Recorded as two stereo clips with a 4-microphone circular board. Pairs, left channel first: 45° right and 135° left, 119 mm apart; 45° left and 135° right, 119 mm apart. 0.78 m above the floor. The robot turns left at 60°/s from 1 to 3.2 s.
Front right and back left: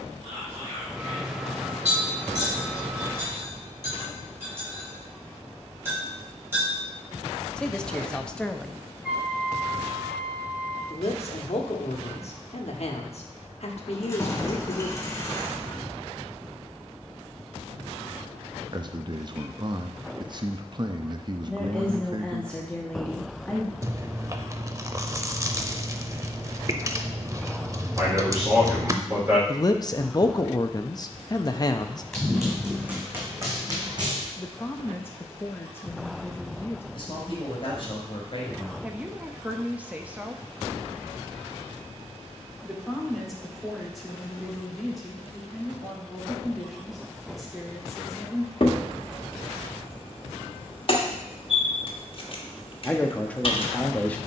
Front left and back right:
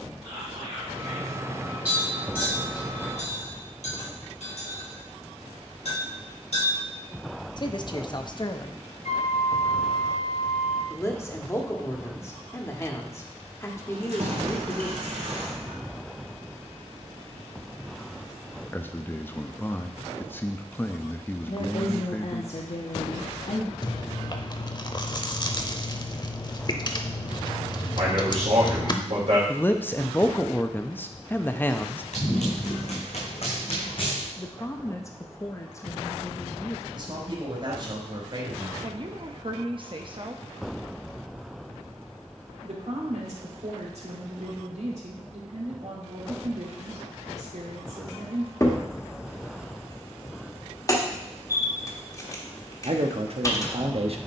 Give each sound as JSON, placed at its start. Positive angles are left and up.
{"t": 0.2, "sound": "whispering", "azimuth_deg": -170, "distance_m": 2.5}
{"t": 1.9, "sound": "tapping", "azimuth_deg": 145, "distance_m": 4.5}
{"t": 7.6, "sound": "a man speaking", "azimuth_deg": 35, "distance_m": 0.7}
{"t": 9.0, "sound": "a flute", "azimuth_deg": 55, "distance_m": 3.0}
{"t": 10.9, "sound": "a man speaking", "azimuth_deg": -20, "distance_m": 1.3}
{"t": 13.9, "sound": "keys jangling", "azimuth_deg": -110, "distance_m": 1.8}
{"t": 18.7, "sound": "a man speaking", "azimuth_deg": 110, "distance_m": 0.5}
{"t": 21.5, "sound": "a woman speaking", "azimuth_deg": 35, "distance_m": 0.9}
{"t": 23.8, "sound": "chewing", "azimuth_deg": 80, "distance_m": 0.7}
{"t": 28.0, "sound": "a man speaking", "azimuth_deg": -155, "distance_m": 3.0}
{"t": 29.5, "sound": "a man speaking", "azimuth_deg": -20, "distance_m": 0.6}
{"t": 32.1, "sound": "running footsteps", "azimuth_deg": 40, "distance_m": 3.0}
{"t": 34.4, "sound": "a woman speaking", "azimuth_deg": 5, "distance_m": 0.6}
{"t": 36.9, "sound": "a man speaking", "azimuth_deg": -90, "distance_m": 3.5}
{"t": 38.8, "sound": "a woman speaking", "azimuth_deg": -150, "distance_m": 0.8}
{"t": 42.6, "sound": "a woman speaking", "azimuth_deg": -135, "distance_m": 2.5}
{"t": 48.6, "sound": "a crack", "azimuth_deg": -15, "distance_m": 1.3}
{"t": 52.8, "sound": "a man speaking", "azimuth_deg": -120, "distance_m": 1.0}